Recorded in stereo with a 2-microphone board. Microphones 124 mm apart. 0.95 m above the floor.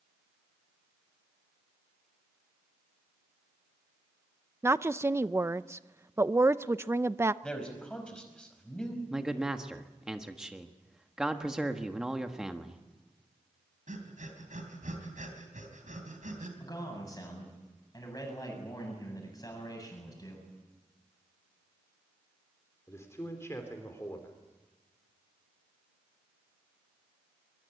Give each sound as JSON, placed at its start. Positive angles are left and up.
{"t": 4.6, "sound": "a woman speaking", "side_deg": -20, "distance_m": 0.6}
{"t": 7.4, "sound": "a man speaking", "side_deg": 5, "distance_m": 4.5}
{"t": 9.1, "sound": "a man speaking", "side_deg": -5, "distance_m": 1.5}
{"t": 13.9, "sound": "breathing", "side_deg": -75, "distance_m": 3.5}
{"t": 16.6, "sound": "a man speaking", "side_deg": 25, "distance_m": 8.0}
{"t": 22.9, "sound": "a man speaking", "side_deg": 20, "distance_m": 3.5}